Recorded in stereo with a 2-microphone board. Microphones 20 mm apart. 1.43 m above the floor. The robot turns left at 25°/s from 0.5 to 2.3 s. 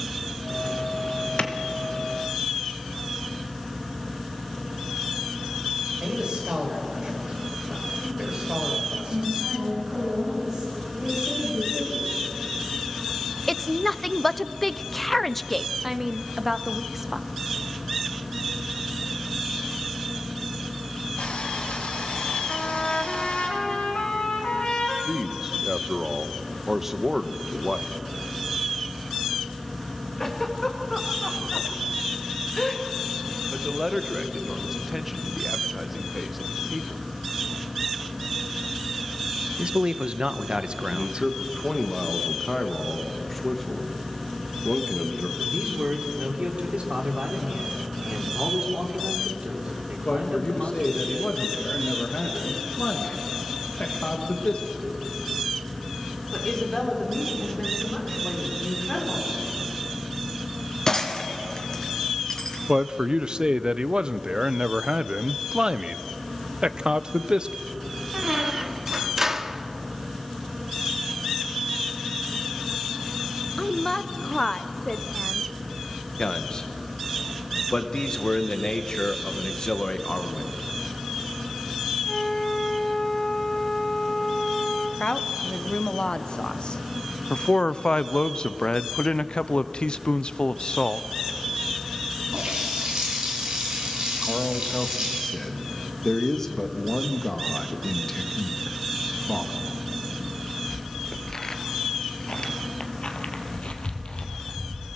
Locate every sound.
1.4 s a clap: 65° left (ahead or behind), 1.4 m; by 1.5 s 70° left (ahead or behind), 1.4 m
6.0 s a man speaking: 40° right (ahead or behind), 5.5 m
9.1 s a woman speaking: 20° right (ahead or behind), 8.5 m
13.5 s a woman speaking: 10° left (ahead or behind), 0.6 m
15.8 s a woman speaking: 15° right (ahead or behind), 0.9 m
21.2 s boiling: 80° left, 3.5 m
22.5 s a trumpet: 65° left (ahead or behind), 3.5 m
25.1 s a man speaking: 15° right (ahead or behind), 1.0 m
30.2 s a giggle: 15° left (ahead or behind), 2.5 m
33.5 s a man speaking: 10° right (ahead or behind), 1.3 m
39.6 s a man speaking: 50° right (ahead or behind), 0.8 m
40.9 s a man speaking: centre (ahead or behind), 1.4 m
45.4 s a man speaking: 70° right (ahead or behind), 3.5 m
50.0 s a man speaking: 80° left, 2 m
56.3 s a woman speaking: 25° left (ahead or behind), 4.5 m
60.9 s breaking glass: 30° left (ahead or behind), 2.5 m
62.7 s a man speaking: 45° right (ahead or behind), 0.6 m
68.1 s a squeak: 20° right (ahead or behind), 0.9 m
73.6 s a woman speaking: 20° left (ahead or behind), 0.9 m
76.2 s a man speaking: 35° left (ahead or behind), 1.4 m
82.0 s a flute: 45° left (ahead or behind), 2.5 m
85.0 s a woman speaking: 45° left (ahead or behind), 1.1 m
87.3 s a man speaking: 50° left (ahead or behind), 0.6 m
92.3 s a running tap: 45° right (ahead or behind), 7.5 m
94.2 s a man speaking: 20° left (ahead or behind), 1.5 m
100.2 s footsteps: centre (ahead or behind), 1.5 m; by 104.9 s 65° left (ahead or behind), 3 m